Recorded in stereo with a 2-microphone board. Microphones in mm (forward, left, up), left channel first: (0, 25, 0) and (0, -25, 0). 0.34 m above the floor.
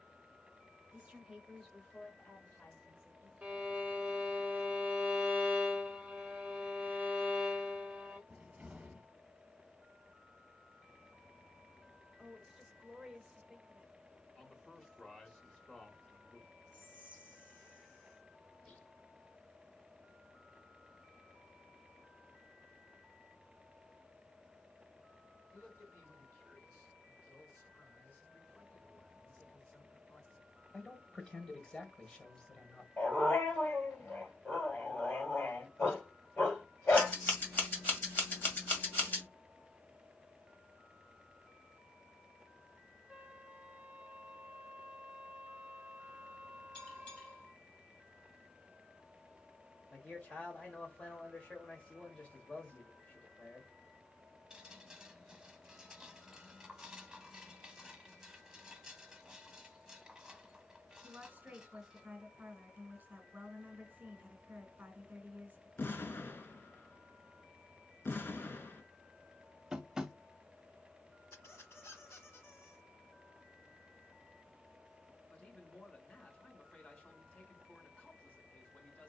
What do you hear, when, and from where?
0.9 s a woman speaking: 30° right (ahead or behind), 1.6 m; by 3.3 s 50° left (ahead or behind), 3 m
3.4 s a violin: 20° right (ahead or behind), 0.8 m
8.3 s a cupboard door: 25° right (ahead or behind), 0.9 m
12.2 s a woman speaking: 10° right (ahead or behind), 0.9 m
14.3 s a man speaking: 15° left (ahead or behind), 1.1 m
16.7 s whispering: 40° left (ahead or behind), 1.3 m
18.7 s whispering: 25° left (ahead or behind), 1.2 m
25.5 s a man speaking: 45° left (ahead or behind), 3 m
30.7 s a man speaking: 20° left (ahead or behind), 1.2 m
33.0 s a dog barking: 55° left (ahead or behind), 3 m
37.0 s scissors: 45° left (ahead or behind), 1.7 m
43.1 s a flute: 15° right (ahead or behind), 1.3 m
46.8 s a bell: 30° left (ahead or behind), 2.5 m
49.9 s a man speaking: 30° left (ahead or behind), 1.3 m
54.5 s dripping: 10° right (ahead or behind), 1.0 m
61.0 s a woman speaking: 35° right (ahead or behind), 1.4 m
65.8 s an explosion: 50° left (ahead or behind), 0.8 m
69.7 s tapping: 10° right (ahead or behind), 0.5 m
71.3 s a squeak: 65° left (ahead or behind), 1.1 m
75.3 s a man speaking: 30° left (ahead or behind), 2.5 m